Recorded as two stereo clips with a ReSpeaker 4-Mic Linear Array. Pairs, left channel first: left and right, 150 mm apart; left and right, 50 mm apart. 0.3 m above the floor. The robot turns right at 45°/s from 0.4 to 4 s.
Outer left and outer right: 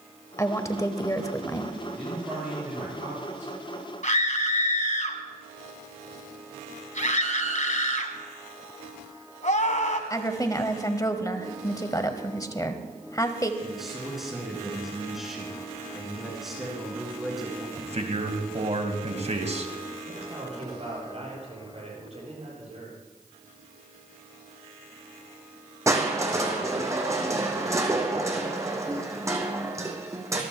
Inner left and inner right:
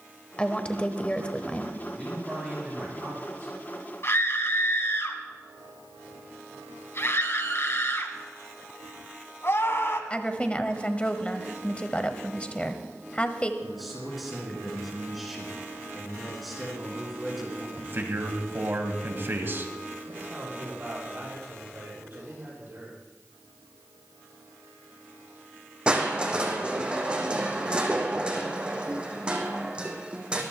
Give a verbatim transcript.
I want to dig the earth with my own. Agrafena Alexandrovna, Dmitri got up from his chair. Have faith. He was so excited that his knees shook, and he had to step on both legs at once. Figure, form, and face.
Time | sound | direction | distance
0.4 | a woman speaking | 20° left (ahead or behind) | 0.9 m
1.7 | a man speaking | 160° left | 5.5 m
4.0 | a scream | 50° left (ahead or behind) | 1.8 m
10.1 | a woman speaking | 25° left (ahead or behind) | 1.1 m
13.6 | a man speaking | centre (ahead or behind) | 3 m
17.8 | a man speaking | 45° right (ahead or behind) | 1.9 m
20.1 | a man speaking | 40° right (ahead or behind) | 7 m
25.9 | crushing | 20° right (ahead or behind) | 2.5 m